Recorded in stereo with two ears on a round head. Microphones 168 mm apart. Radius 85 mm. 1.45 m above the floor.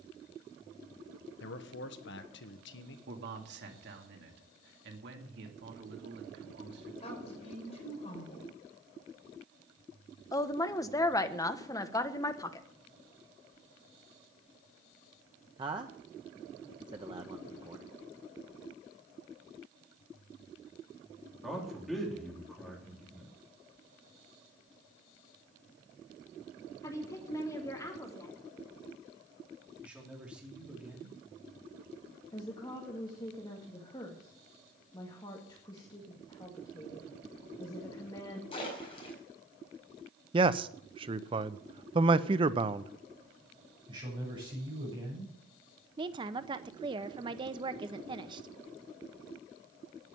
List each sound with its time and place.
1.4 s a man speaking: 70° left (ahead or behind), 1.4 m
3.1 s a man speaking: 65° right (ahead or behind), 2.5 m
7.0 s a woman speaking: 35° left (ahead or behind), 5 m
10.3 s a woman speaking: 20° left (ahead or behind), 1.0 m
15.6 s a man speaking: 25° right (ahead or behind), 0.7 m
21.4 s a man speaking: centre (ahead or behind), 3.5 m
26.8 s a woman speaking: 20° left (ahead or behind), 3 m
29.8 s a man speaking: 5° right (ahead or behind), 4 m
32.3 s a woman speaking: 25° left (ahead or behind), 2 m
38.5 s a splash: 30° left (ahead or behind), 5 m
40.3 s a man speaking: 25° right (ahead or behind), 0.6 m
43.9 s a man speaking: 30° right (ahead or behind), 7.5 m
46.0 s a woman speaking: 25° right (ahead or behind), 0.7 m